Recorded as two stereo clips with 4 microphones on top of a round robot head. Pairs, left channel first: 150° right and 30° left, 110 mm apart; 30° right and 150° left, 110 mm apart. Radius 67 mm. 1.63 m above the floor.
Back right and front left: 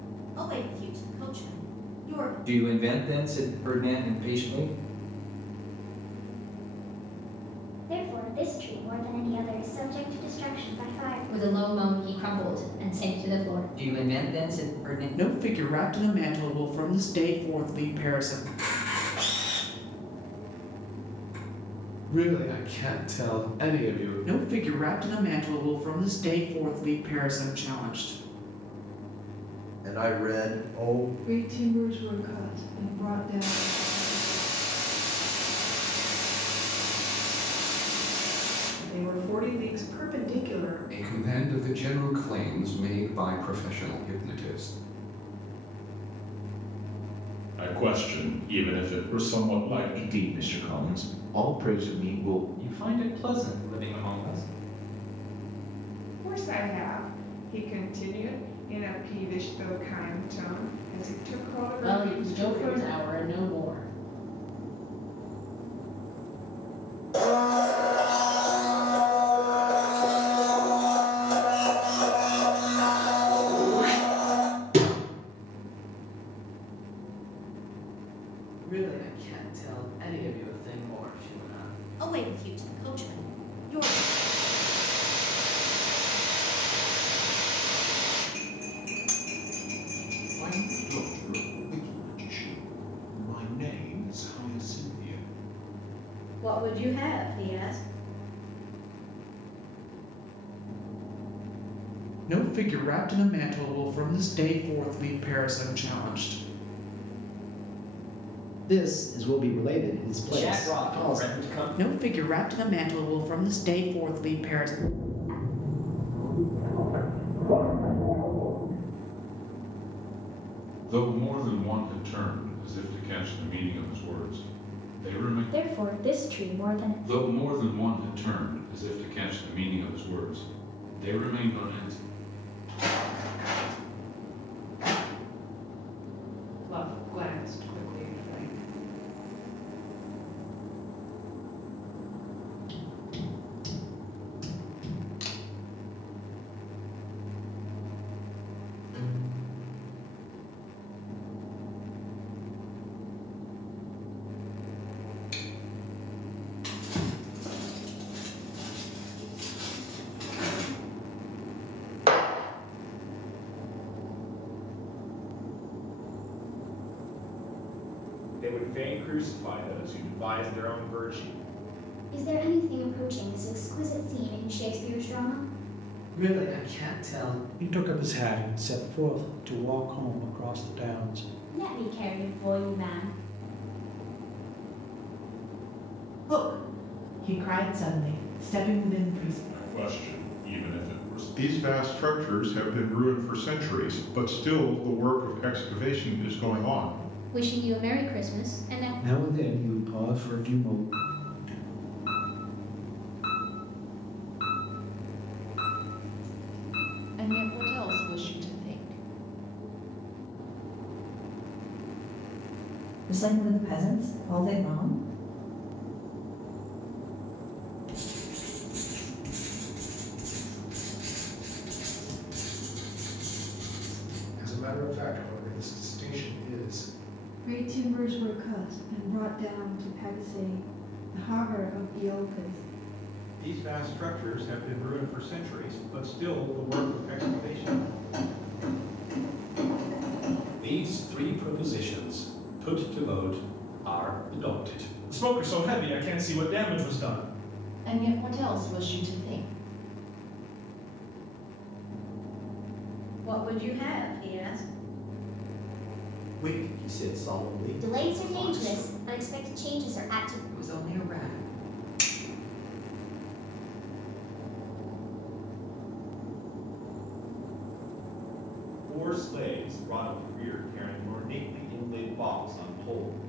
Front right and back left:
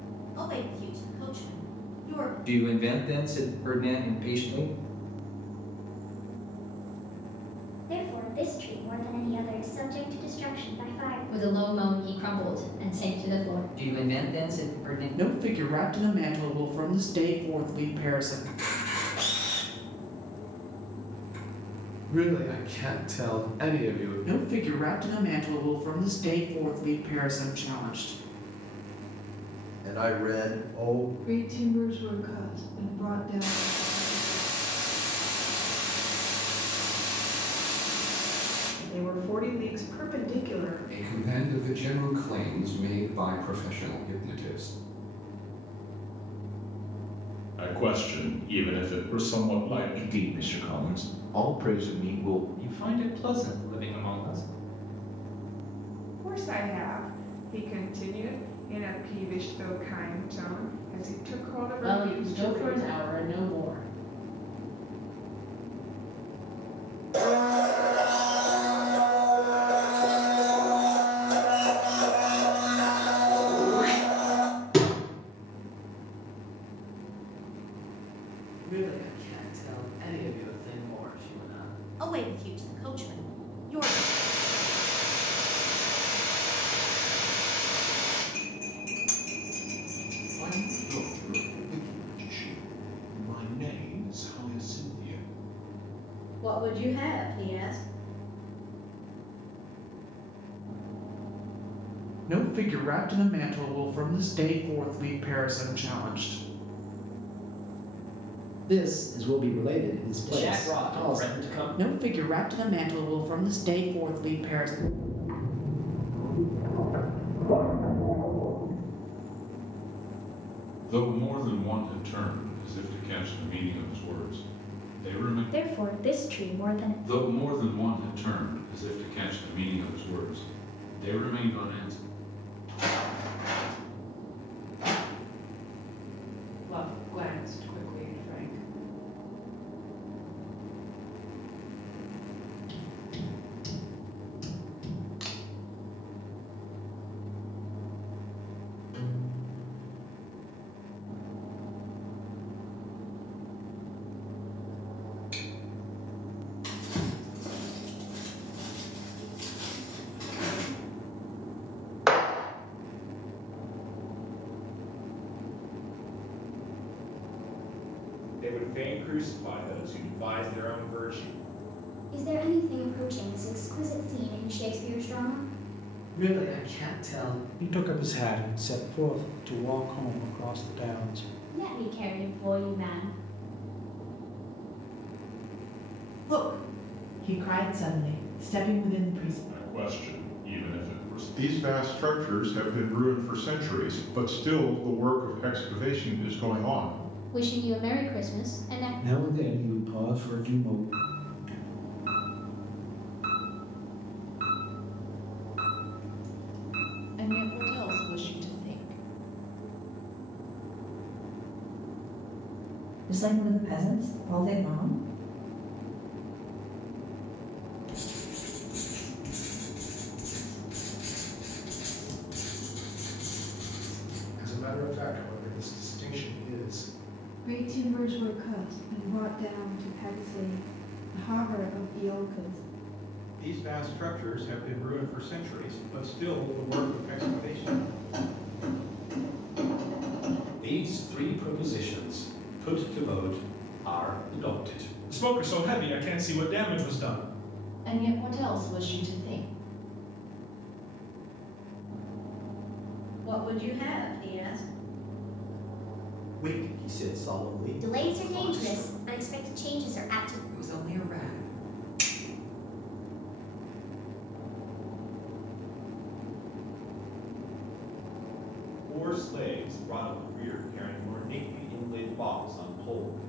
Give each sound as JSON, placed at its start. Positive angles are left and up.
{"t": 0.3, "sound": "a woman speaking", "azimuth_deg": -40, "distance_m": 1.0}
{"t": 2.5, "sound": "a man speaking", "azimuth_deg": -35, "distance_m": 0.9}
{"t": 7.9, "sound": "a woman speaking", "azimuth_deg": -45, "distance_m": 1.4}
{"t": 11.3, "sound": "a woman speaking", "azimuth_deg": -40, "distance_m": 1.6}
{"t": 13.8, "sound": "a man speaking", "azimuth_deg": -50, "distance_m": 1.2}
{"t": 15.2, "sound": "a woman speaking", "azimuth_deg": -170, "distance_m": 0.6}
{"t": 18.4, "sound": "a camera shutter", "azimuth_deg": -35, "distance_m": 2.0}
{"t": 22.1, "sound": "a man speaking", "azimuth_deg": -130, "distance_m": 0.7}
{"t": 24.2, "sound": "a woman speaking", "azimuth_deg": -45, "distance_m": 1.9}
{"t": 29.8, "sound": "a man speaking", "azimuth_deg": 100, "distance_m": 0.8}
{"t": 31.2, "sound": "a woman speaking", "azimuth_deg": -10, "distance_m": 1.3}
{"t": 33.4, "sound": "a hiss", "azimuth_deg": -80, "distance_m": 1.5}
{"t": 38.8, "sound": "a woman speaking", "azimuth_deg": 40, "distance_m": 1.0}
{"t": 40.9, "sound": "a man speaking", "azimuth_deg": 120, "distance_m": 1.2}
{"t": 47.6, "sound": "a man speaking", "azimuth_deg": 10, "distance_m": 0.9}
{"t": 50.0, "sound": "a man speaking", "azimuth_deg": 45, "distance_m": 1.2}
{"t": 52.6, "sound": "a man speaking", "azimuth_deg": -50, "distance_m": 0.9}
{"t": 56.2, "sound": "a woman speaking", "azimuth_deg": -130, "distance_m": 0.5}
{"t": 61.8, "sound": "a woman speaking", "azimuth_deg": -120, "distance_m": 1.2}
{"t": 67.1, "sound": "a blender", "azimuth_deg": 160, "distance_m": 0.9}
{"t": 73.5, "sound": "throat clearing", "azimuth_deg": 60, "distance_m": 0.7}
{"t": 78.7, "sound": "a man speaking", "azimuth_deg": 135, "distance_m": 1.1}
{"t": 82.0, "sound": "a woman speaking", "azimuth_deg": -130, "distance_m": 0.5}
{"t": 83.8, "sound": "a hiss", "azimuth_deg": 30, "distance_m": 0.6}
{"t": 88.3, "sound": "cutlery clinking", "azimuth_deg": -45, "distance_m": 1.7}
{"t": 90.4, "sound": "a man speaking", "azimuth_deg": -160, "distance_m": 0.8}
{"t": 96.4, "sound": "a woman speaking", "azimuth_deg": -85, "distance_m": 0.8}
{"t": 102.3, "sound": "a woman speaking", "azimuth_deg": -140, "distance_m": 0.6}
{"t": 108.7, "sound": "a man speaking", "azimuth_deg": -170, "distance_m": 0.8}
{"t": 110.3, "sound": "a man speaking", "azimuth_deg": 125, "distance_m": 1.0}
{"t": 111.8, "sound": "a woman speaking", "azimuth_deg": -160, "distance_m": 0.5}
{"t": 114.8, "sound": "a splash", "azimuth_deg": -10, "distance_m": 0.9}
{"t": 120.9, "sound": "a man speaking", "azimuth_deg": -20, "distance_m": 1.2}
{"t": 125.5, "sound": "a woman speaking", "azimuth_deg": -25, "distance_m": 0.5}
{"t": 127.0, "sound": "a man speaking", "azimuth_deg": -5, "distance_m": 1.8}
{"t": 132.7, "sound": "footsteps", "azimuth_deg": -30, "distance_m": 2.0}
{"t": 136.7, "sound": "a woman speaking", "azimuth_deg": 0, "distance_m": 1.7}
{"t": 142.7, "sound": "tapping", "azimuth_deg": -30, "distance_m": 1.9}
{"t": 145.2, "sound": "a camera shutter", "azimuth_deg": -125, "distance_m": 0.5}
{"t": 148.9, "sound": "a guitar", "azimuth_deg": -60, "distance_m": 1.3}
{"t": 155.3, "sound": "chewing", "azimuth_deg": -135, "distance_m": 0.9}
{"t": 156.6, "sound": "a drawer", "azimuth_deg": -50, "distance_m": 1.2}
{"t": 162.1, "sound": "a gunshot", "azimuth_deg": 65, "distance_m": 0.5}
{"t": 168.4, "sound": "a man speaking", "azimuth_deg": -45, "distance_m": 1.3}
{"t": 172.1, "sound": "a woman speaking", "azimuth_deg": -120, "distance_m": 1.2}
{"t": 176.1, "sound": "a man speaking", "azimuth_deg": -5, "distance_m": 1.8}
{"t": 177.6, "sound": "a man speaking", "azimuth_deg": 15, "distance_m": 0.5}
{"t": 181.5, "sound": "a woman speaking", "azimuth_deg": 170, "distance_m": 1.0}
{"t": 186.3, "sound": "a woman speaking", "azimuth_deg": -70, "distance_m": 1.3}
{"t": 189.5, "sound": "a man speaking", "azimuth_deg": -170, "distance_m": 1.3}
{"t": 191.4, "sound": "a man speaking", "azimuth_deg": -155, "distance_m": 0.9}
{"t": 197.3, "sound": "a woman speaking", "azimuth_deg": 25, "distance_m": 0.5}
{"t": 199.0, "sound": "a man speaking", "azimuth_deg": 115, "distance_m": 1.0}
{"t": 200.9, "sound": "a camera shutter", "azimuth_deg": 170, "distance_m": 0.8}
{"t": 207.2, "sound": "a woman speaking", "azimuth_deg": -60, "distance_m": 0.6}
{"t": 213.1, "sound": "a woman speaking", "azimuth_deg": 140, "distance_m": 0.7}
{"t": 217.9, "sound": "writing", "azimuth_deg": 5, "distance_m": 0.6}
{"t": 224.4, "sound": "a man speaking", "azimuth_deg": 0, "distance_m": 1.7}
{"t": 227.4, "sound": "a woman speaking", "azimuth_deg": 20, "distance_m": 1.6}
{"t": 233.4, "sound": "a man speaking", "azimuth_deg": -40, "distance_m": 1.4}
{"t": 236.7, "sound": "keys jangling", "azimuth_deg": -160, "distance_m": 1.3}
{"t": 240.6, "sound": "a man speaking", "azimuth_deg": 5, "distance_m": 1.8}
{"t": 245.1, "sound": "a man speaking", "azimuth_deg": -35, "distance_m": 1.1}
{"t": 247.8, "sound": "a woman speaking", "azimuth_deg": 10, "distance_m": 1.5}
{"t": 253.2, "sound": "a woman speaking", "azimuth_deg": -75, "distance_m": 1.1}
{"t": 256.4, "sound": "a man speaking", "azimuth_deg": 155, "distance_m": 1.2}
{"t": 257.8, "sound": "a woman speaking", "azimuth_deg": -25, "distance_m": 0.7}
{"t": 260.5, "sound": "a woman speaking", "azimuth_deg": 135, "distance_m": 0.9}
{"t": 262.0, "sound": "scissors", "azimuth_deg": 165, "distance_m": 1.8}
{"t": 268.9, "sound": "a man speaking", "azimuth_deg": 20, "distance_m": 1.5}